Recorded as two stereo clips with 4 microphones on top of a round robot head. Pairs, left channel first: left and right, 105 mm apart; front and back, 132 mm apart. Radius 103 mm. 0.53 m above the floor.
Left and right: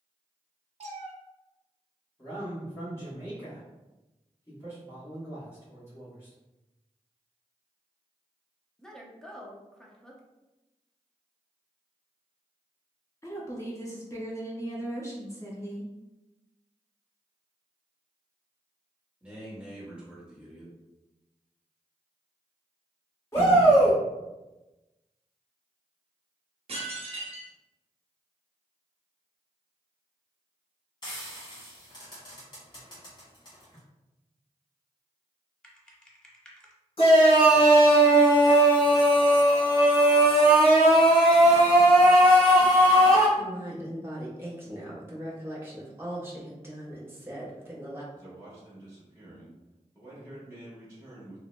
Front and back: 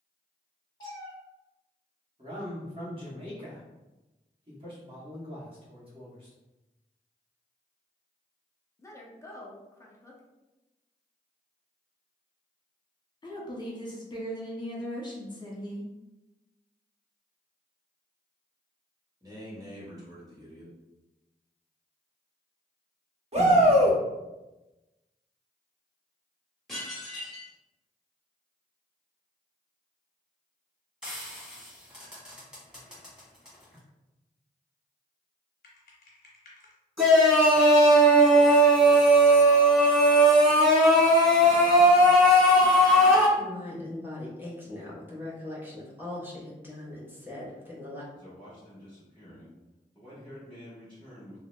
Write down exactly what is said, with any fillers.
Rum from Jamaica. He pushed bottle and glass towards Wilbur's. Let her go, cried Hook. I don't believe this is bigger than any other ocean, said he. Nay, nay, retorted the idiot. Mind and body ached now with the recollection of all she had done and said within the last. As I watched them disappearing, the white-haired man returned with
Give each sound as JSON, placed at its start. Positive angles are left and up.
{"t": 0.8, "sound": "a cat meowing", "azimuth_deg": -65, "distance_m": 0.7}
{"t": 2.2, "sound": "a man speaking", "azimuth_deg": 150, "distance_m": 1.5}
{"t": 8.8, "sound": "a woman speaking", "azimuth_deg": 15, "distance_m": 0.6}
{"t": 13.2, "sound": "a woman speaking", "azimuth_deg": 40, "distance_m": 1.0}
{"t": 19.2, "sound": "a man speaking", "azimuth_deg": -155, "distance_m": 1.3}
{"t": 23.3, "sound": "a shout", "azimuth_deg": 150, "distance_m": 1.2}
{"t": 26.7, "sound": "dishes clattering", "azimuth_deg": -85, "distance_m": 1.0}
{"t": 31.0, "sound": "frying", "azimuth_deg": 100, "distance_m": 1.5}
{"t": 35.6, "sound": "typing on a keyboard", "azimuth_deg": 5, "distance_m": 0.8}
{"t": 37.0, "sound": "a shout", "azimuth_deg": 100, "distance_m": 1.5}
{"t": 43.4, "sound": "a woman speaking", "azimuth_deg": -125, "distance_m": 0.8}
{"t": 48.1, "sound": "a man speaking", "azimuth_deg": -60, "distance_m": 1.3}